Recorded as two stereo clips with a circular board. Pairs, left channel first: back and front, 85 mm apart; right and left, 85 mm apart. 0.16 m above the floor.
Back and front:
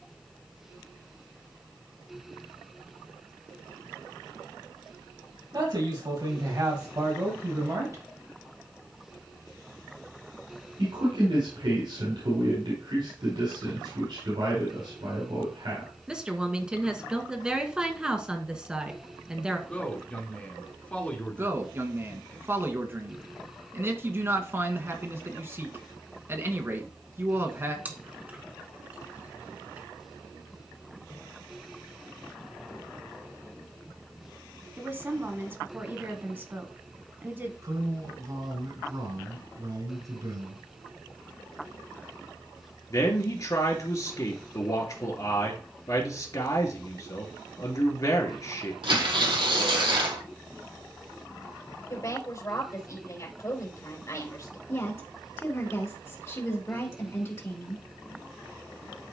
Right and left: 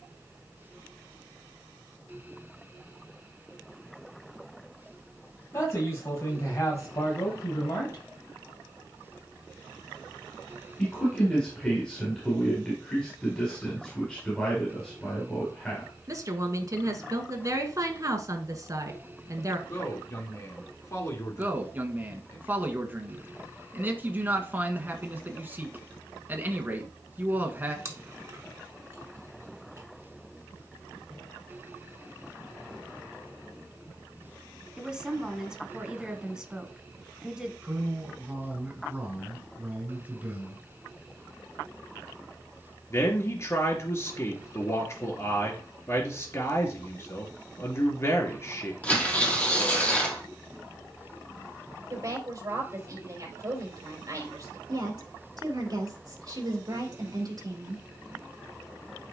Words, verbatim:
That's a useful thing to have, Spargo, he remarked. He quickened his pace until we had decreased the distance which divided us by about half. Mister Wilmington has built a very fine house on this side, and there... Go, young man, follow your dream. Go, young man, follow your dream. And if you do not find the happiness that you seek, at any rate, you will have had... It was some moments before either of them spoke, and it did... Colonel von Braun rang to Burnham. Then he tried to escape the watchful eye by disguising himself under various shapes. Your bank was robbed this evening at closing time, I understand. Yet, to her guests, she was bright and entertaining.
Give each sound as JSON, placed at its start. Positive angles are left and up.
{"t": 5.5, "sound": "a man speaking", "azimuth_deg": -35, "distance_m": 6.0}
{"t": 10.8, "sound": "a man speaking", "azimuth_deg": -10, "distance_m": 4.5}
{"t": 16.1, "sound": "a woman speaking", "azimuth_deg": 75, "distance_m": 1.4}
{"t": 19.7, "sound": "a man speaking", "azimuth_deg": -115, "distance_m": 2.0}
{"t": 21.4, "sound": "a man speaking", "azimuth_deg": 40, "distance_m": 1.4}
{"t": 27.9, "sound": "chewing", "azimuth_deg": 60, "distance_m": 1.4}
{"t": 34.8, "sound": "a woman speaking", "azimuth_deg": 25, "distance_m": 1.2}
{"t": 37.6, "sound": "a man speaking", "azimuth_deg": 25, "distance_m": 2.5}
{"t": 42.9, "sound": "a man speaking", "azimuth_deg": -140, "distance_m": 2.5}
{"t": 48.8, "sound": "tearing paper", "azimuth_deg": -15, "distance_m": 2.0}
{"t": 51.9, "sound": "a woman speaking", "azimuth_deg": 135, "distance_m": 4.0}
{"t": 54.7, "sound": "a woman speaking", "azimuth_deg": 125, "distance_m": 3.0}